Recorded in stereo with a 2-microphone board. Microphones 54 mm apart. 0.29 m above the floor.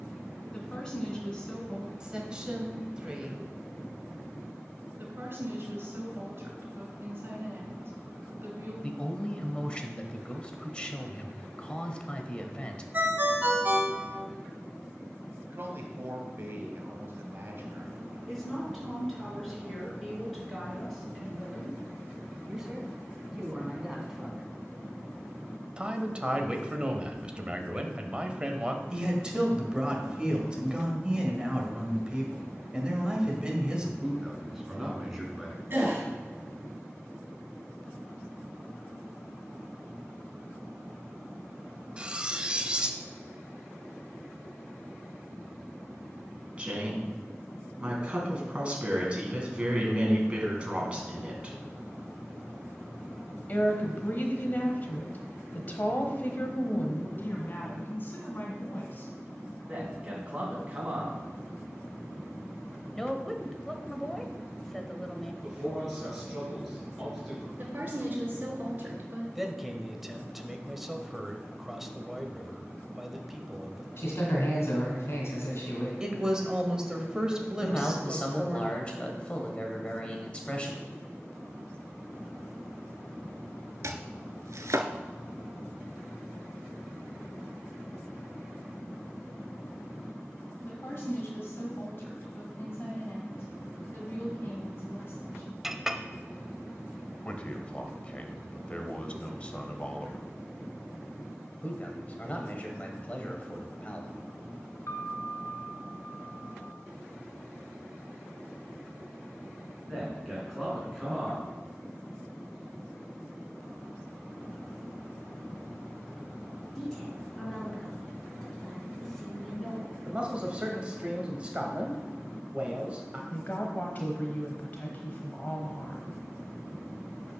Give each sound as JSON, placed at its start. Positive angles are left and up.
{"t": 0.5, "sound": "a woman speaking", "side_deg": 15, "distance_m": 2.5}
{"t": 2.0, "sound": "a woman speaking", "side_deg": -20, "distance_m": 1.7}
{"t": 5.0, "sound": "a woman speaking", "side_deg": -50, "distance_m": 3.0}
{"t": 8.8, "sound": "a man speaking", "side_deg": 20, "distance_m": 1.0}
{"t": 12.9, "sound": "a ringtone", "side_deg": -35, "distance_m": 1.8}
{"t": 15.5, "sound": "a man speaking", "side_deg": -50, "distance_m": 1.3}
{"t": 18.3, "sound": "a woman speaking", "side_deg": 0, "distance_m": 4.5}
{"t": 22.4, "sound": "a man speaking", "side_deg": -10, "distance_m": 2.5}
{"t": 25.8, "sound": "a man speaking", "side_deg": -25, "distance_m": 1.0}
{"t": 28.9, "sound": "a man speaking", "side_deg": -20, "distance_m": 1.6}
{"t": 34.0, "sound": "a man speaking", "side_deg": -5, "distance_m": 2.5}
{"t": 35.7, "sound": "a gasp", "side_deg": -45, "distance_m": 3.0}
{"t": 42.0, "sound": "cutlery clinking", "side_deg": -20, "distance_m": 0.7}
{"t": 46.6, "sound": "a woman speaking", "side_deg": -20, "distance_m": 2.5}
{"t": 53.5, "sound": "a woman speaking", "side_deg": 35, "distance_m": 1.3}
{"t": 57.2, "sound": "a woman speaking", "side_deg": 40, "distance_m": 2.5}
{"t": 59.7, "sound": "a man speaking", "side_deg": -30, "distance_m": 2.5}
{"t": 62.9, "sound": "a woman speaking", "side_deg": 5, "distance_m": 1.0}
{"t": 65.4, "sound": "a man speaking", "side_deg": 0, "distance_m": 4.5}
{"t": 67.6, "sound": "a woman speaking", "side_deg": -40, "distance_m": 3.0}
{"t": 69.3, "sound": "a man speaking", "side_deg": -5, "distance_m": 0.9}
{"t": 74.0, "sound": "a man speaking", "side_deg": 55, "distance_m": 2.0}
{"t": 76.0, "sound": "a woman speaking", "side_deg": -15, "distance_m": 1.4}
{"t": 77.6, "sound": "a man speaking", "side_deg": 20, "distance_m": 1.6}
{"t": 83.8, "sound": "chopping", "side_deg": -85, "distance_m": 0.7}
{"t": 90.6, "sound": "a woman speaking", "side_deg": 40, "distance_m": 2.0}
{"t": 95.6, "sound": "a clink", "side_deg": -10, "distance_m": 0.6}
{"t": 97.2, "sound": "a man speaking", "side_deg": 25, "distance_m": 0.9}
{"t": 101.6, "sound": "a man speaking", "side_deg": 30, "distance_m": 1.3}
{"t": 104.9, "sound": "a piano", "side_deg": 80, "distance_m": 1.0}
{"t": 109.9, "sound": "a man speaking", "side_deg": 0, "distance_m": 3.5}
{"t": 116.8, "sound": "a woman speaking", "side_deg": 5, "distance_m": 4.0}
{"t": 120.0, "sound": "a man speaking", "side_deg": -25, "distance_m": 1.8}
{"t": 123.3, "sound": "a woman speaking", "side_deg": 40, "distance_m": 1.2}